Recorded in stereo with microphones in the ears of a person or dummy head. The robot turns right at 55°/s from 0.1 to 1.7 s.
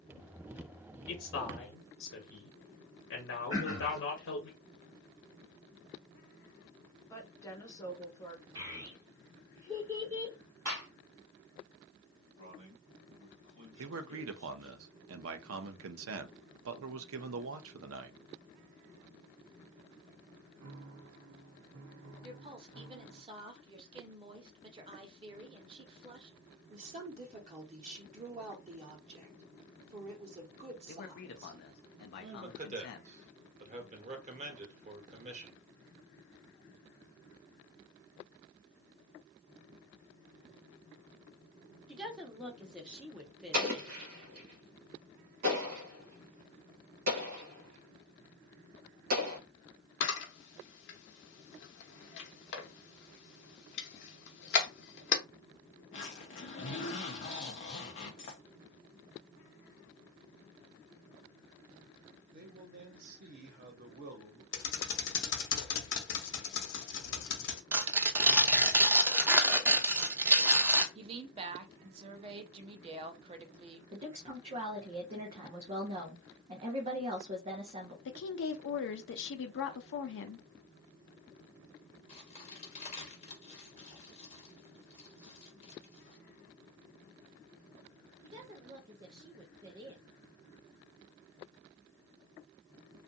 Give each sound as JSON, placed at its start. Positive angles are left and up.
{"t": 1.1, "sound": "a man speaking", "azimuth_deg": 50, "distance_m": 1.0}
{"t": 3.5, "sound": "throat clearing", "side_deg": -25, "distance_m": 1.7}
{"t": 7.1, "sound": "a woman speaking", "side_deg": 15, "distance_m": 1.1}
{"t": 8.6, "sound": "a child speaking", "side_deg": -25, "distance_m": 1.2}
{"t": 10.7, "sound": "a gunshot", "side_deg": -15, "distance_m": 1.8}
{"t": 12.3, "sound": "a man speaking", "side_deg": -35, "distance_m": 1.5}
{"t": 13.8, "sound": "a man speaking", "side_deg": -65, "distance_m": 0.5}
{"t": 20.6, "sound": "a piano", "side_deg": -65, "distance_m": 0.8}
{"t": 22.2, "sound": "a woman speaking", "side_deg": -30, "distance_m": 0.9}
{"t": 26.7, "sound": "a woman speaking", "side_deg": -40, "distance_m": 0.9}
{"t": 30.9, "sound": "a man speaking", "side_deg": 50, "distance_m": 0.6}
{"t": 32.2, "sound": "a man speaking", "side_deg": -35, "distance_m": 1.0}
{"t": 41.9, "sound": "a woman speaking", "side_deg": -10, "distance_m": 0.6}
{"t": 43.5, "sound": "an explosion", "side_deg": -55, "distance_m": 1.3}
{"t": 50.0, "sound": "a camera shutter", "side_deg": 60, "distance_m": 0.8}
{"t": 55.9, "sound": "a zipper", "side_deg": 30, "distance_m": 0.6}
{"t": 62.3, "sound": "a man speaking", "side_deg": -55, "distance_m": 1.1}
{"t": 64.5, "sound": "typing on a keyboard", "side_deg": 65, "distance_m": 0.8}
{"t": 67.7, "sound": "tearing paper", "side_deg": -10, "distance_m": 0.5}
{"t": 71.0, "sound": "a woman speaking", "side_deg": -35, "distance_m": 0.6}
{"t": 73.9, "sound": "a woman speaking", "side_deg": -35, "distance_m": 0.8}
{"t": 78.0, "sound": "a woman speaking", "side_deg": 65, "distance_m": 0.6}
{"t": 82.1, "sound": "a crack", "side_deg": 30, "distance_m": 1.1}
{"t": 88.2, "sound": "a woman speaking", "side_deg": -25, "distance_m": 0.5}